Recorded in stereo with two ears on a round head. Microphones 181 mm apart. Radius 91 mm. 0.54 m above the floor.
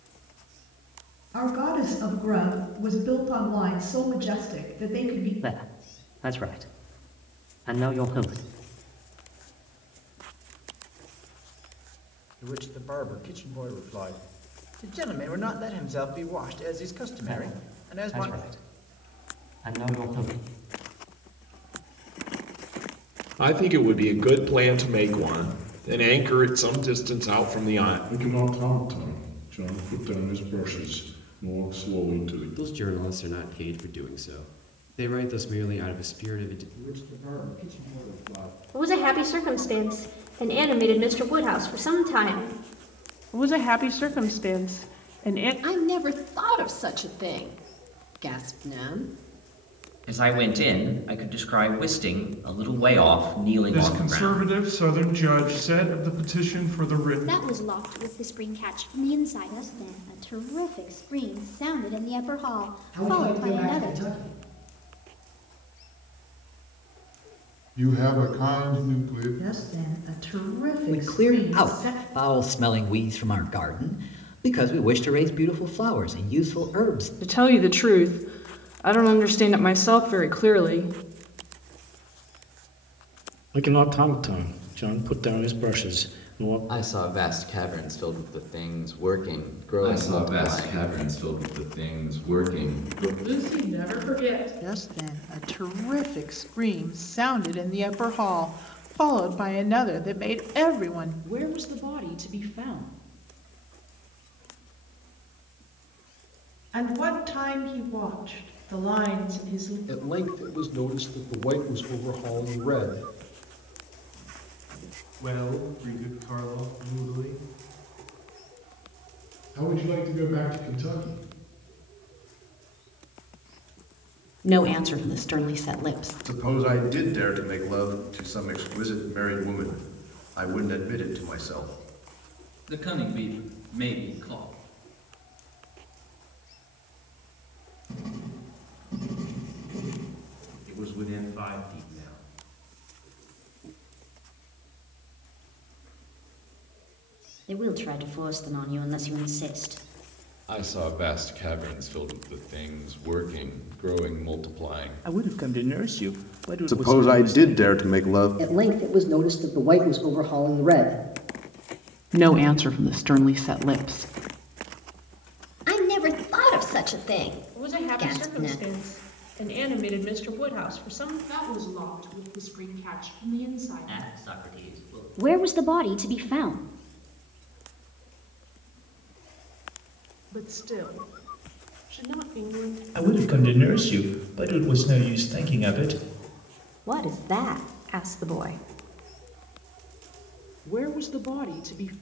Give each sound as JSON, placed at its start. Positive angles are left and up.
{"t": 1.3, "sound": "a woman speaking", "side_deg": -45, "distance_m": 3.0}
{"t": 5.4, "sound": "a man speaking", "side_deg": 0, "distance_m": 0.8}
{"t": 12.4, "sound": "a man speaking", "side_deg": 0, "distance_m": 1.6}
{"t": 17.3, "sound": "a man speaking", "side_deg": -30, "distance_m": 3.5}
{"t": 23.4, "sound": "a man speaking", "side_deg": -50, "distance_m": 1.3}
{"t": 28.1, "sound": "a man speaking", "side_deg": -75, "distance_m": 6.0}
{"t": 32.6, "sound": "a man speaking", "side_deg": 40, "distance_m": 1.4}
{"t": 36.8, "sound": "a man speaking", "side_deg": -40, "distance_m": 7.5}
{"t": 38.7, "sound": "a woman speaking", "side_deg": -10, "distance_m": 1.5}
{"t": 43.3, "sound": "a woman speaking", "side_deg": 10, "distance_m": 0.7}
{"t": 45.6, "sound": "a woman speaking", "side_deg": -20, "distance_m": 1.0}
{"t": 50.1, "sound": "a man speaking", "side_deg": -70, "distance_m": 2.0}
{"t": 53.7, "sound": "a woman speaking", "side_deg": -65, "distance_m": 2.5}
{"t": 57.3, "sound": "a woman speaking", "side_deg": 40, "distance_m": 0.8}
{"t": 59.5, "sound": "a woman speaking", "side_deg": 20, "distance_m": 0.9}
{"t": 62.9, "sound": "a man speaking", "side_deg": -80, "distance_m": 7.5}
{"t": 67.8, "sound": "a man speaking", "side_deg": -45, "distance_m": 2.5}
{"t": 69.4, "sound": "a woman speaking", "side_deg": -65, "distance_m": 2.5}
{"t": 70.9, "sound": "a man speaking", "side_deg": 35, "distance_m": 1.0}
{"t": 77.2, "sound": "a woman speaking", "side_deg": 10, "distance_m": 0.9}
{"t": 83.5, "sound": "a man speaking", "side_deg": -45, "distance_m": 1.0}
{"t": 86.7, "sound": "a man speaking", "side_deg": 20, "distance_m": 1.5}
{"t": 89.8, "sound": "a man speaking", "side_deg": -55, "distance_m": 6.0}
{"t": 93.2, "sound": "a woman speaking", "side_deg": -65, "distance_m": 6.5}
{"t": 94.6, "sound": "a woman speaking", "side_deg": 0, "distance_m": 0.8}
{"t": 101.2, "sound": "a woman speaking", "side_deg": -35, "distance_m": 1.4}
{"t": 106.7, "sound": "a woman speaking", "side_deg": -70, "distance_m": 4.0}
{"t": 109.9, "sound": "a man speaking", "side_deg": 30, "distance_m": 1.4}
{"t": 115.2, "sound": "a man speaking", "side_deg": -75, "distance_m": 4.0}
{"t": 119.5, "sound": "a man speaking", "side_deg": -70, "distance_m": 5.5}
{"t": 124.4, "sound": "a woman speaking", "side_deg": 30, "distance_m": 1.3}
{"t": 126.2, "sound": "a man speaking", "side_deg": -60, "distance_m": 3.0}
{"t": 132.7, "sound": "a man speaking", "side_deg": -65, "distance_m": 6.0}
{"t": 137.9, "sound": "writing", "side_deg": -20, "distance_m": 2.5}
{"t": 140.7, "sound": "a man speaking", "side_deg": -70, "distance_m": 6.5}
{"t": 147.5, "sound": "a woman speaking", "side_deg": -35, "distance_m": 1.5}
{"t": 150.5, "sound": "a man speaking", "side_deg": -45, "distance_m": 1.6}
{"t": 155.1, "sound": "a man speaking", "side_deg": -15, "distance_m": 0.6}
{"t": 156.7, "sound": "a man speaking", "side_deg": 20, "distance_m": 0.6}
{"t": 158.4, "sound": "a man speaking", "side_deg": -25, "distance_m": 1.0}
{"t": 162.1, "sound": "a woman speaking", "side_deg": -5, "distance_m": 0.7}
{"t": 165.7, "sound": "a woman speaking", "side_deg": 45, "distance_m": 0.8}
{"t": 167.6, "sound": "a woman speaking", "side_deg": 40, "distance_m": 1.7}
{"t": 171.3, "sound": "a woman speaking", "side_deg": -65, "distance_m": 5.5}
{"t": 173.9, "sound": "a man speaking", "side_deg": -80, "distance_m": 4.5}
{"t": 175.2, "sound": "a woman speaking", "side_deg": -5, "distance_m": 1.0}
{"t": 180.3, "sound": "a woman speaking", "side_deg": -50, "distance_m": 1.5}
{"t": 182.9, "sound": "a man speaking", "side_deg": -35, "distance_m": 3.0}
{"t": 186.9, "sound": "a woman speaking", "side_deg": -15, "distance_m": 1.2}
{"t": 190.7, "sound": "a woman speaking", "side_deg": 15, "distance_m": 0.9}